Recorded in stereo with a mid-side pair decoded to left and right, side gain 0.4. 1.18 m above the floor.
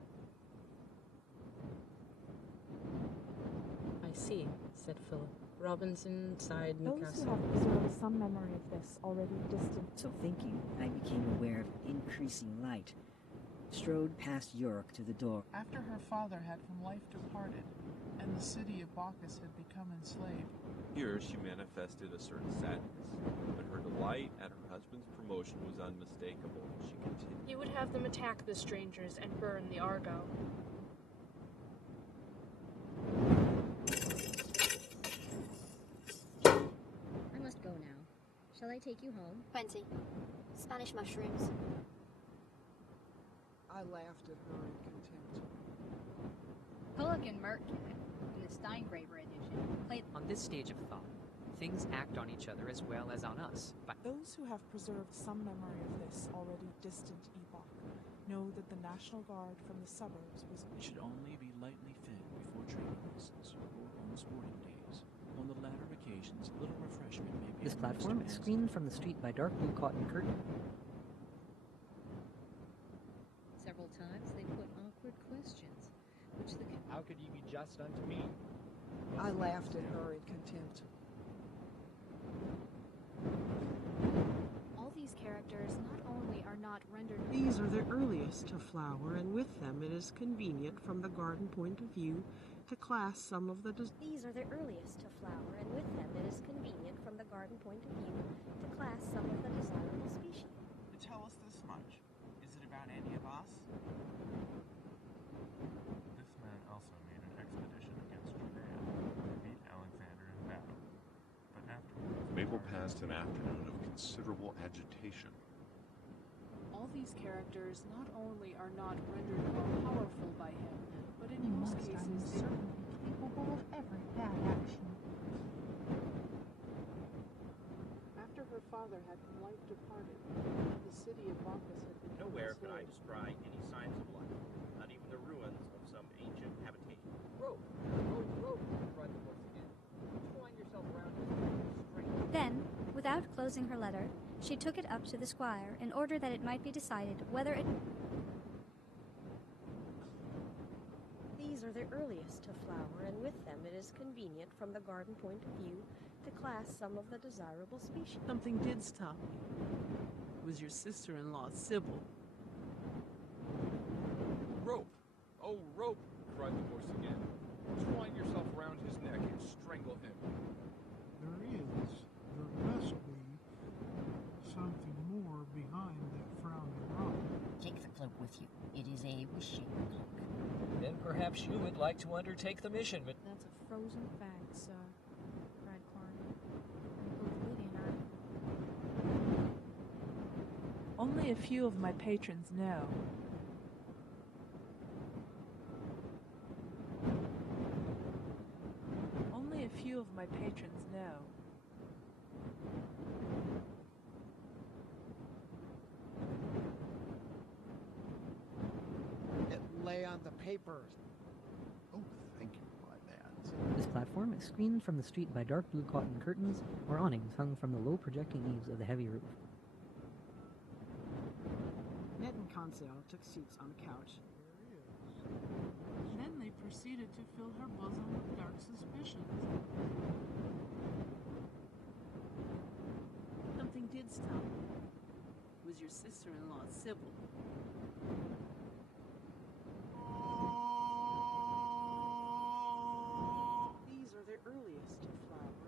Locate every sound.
4.0 s a woman speaking: 65° left
6.8 s a woman speaking: 60° left
10.0 s a man speaking: 40° left
15.5 s a woman speaking: 5° right
20.9 s a man speaking: 20° right
27.5 s a woman speaking: 65° right
33.9 s a thud: 60° left
37.3 s a woman speaking: 20° left
39.5 s a woman speaking: 25° left
43.7 s a woman speaking: 25° right
47.0 s a woman speaking: 55° left
50.1 s a man speaking: 15° right
54.0 s a woman speaking: 50° left
60.7 s a man speaking: 65° right
67.6 s a man speaking: 50° right
73.6 s a woman speaking: 60° left
76.9 s a man speaking: 20° left
79.2 s a woman speaking: 40° left
84.8 s a woman speaking: 5° left
87.3 s a woman speaking: 25° right
94.0 s a woman speaking: 10° left
100.9 s a woman speaking: 30° left
106.1 s a man speaking: 15° right
112.3 s a man speaking: 45° left
116.7 s a woman speaking: 35° right
121.4 s a woman speaking: 15° right
128.2 s a woman speaking: 25° right
132.1 s a man speaking: 45° right
137.3 s a man speaking: 35° left
142.3 s a woman speaking: 10° right
151.4 s a woman speaking: 20° left
158.3 s a woman speaking: 45° right
164.6 s a man speaking: 45° right
171.2 s a man speaking: 20° left
177.6 s a man speaking: 65° left
180.8 s a man speaking: 45° left
183.2 s a woman speaking: 60° left
191.0 s a woman speaking: 40° right
199.3 s a woman speaking: 15° right
209.5 s a woman speaking: 55° right
211.9 s a man speaking: 55° right
213.8 s a man speaking: 10° right
222.2 s a man speaking: 45° left
224.3 s a man speaking: 30° left
226.1 s a woman speaking: 20° left
233.6 s a woman speaking: 40° left
239.9 s singing: 50° right
243.9 s a woman speaking: 55° right